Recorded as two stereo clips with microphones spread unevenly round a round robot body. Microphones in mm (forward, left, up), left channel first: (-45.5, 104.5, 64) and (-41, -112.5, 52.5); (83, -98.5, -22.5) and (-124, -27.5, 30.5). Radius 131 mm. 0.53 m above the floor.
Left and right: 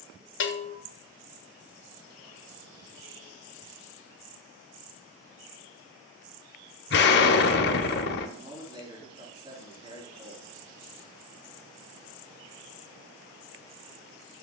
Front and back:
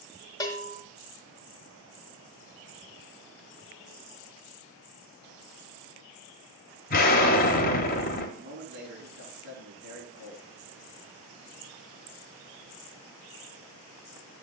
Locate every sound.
0.4 s a bell: 55° left, 0.7 m
6.9 s an explosion: 40° left, 0.6 m
8.4 s a man speaking: 160° right, 4 m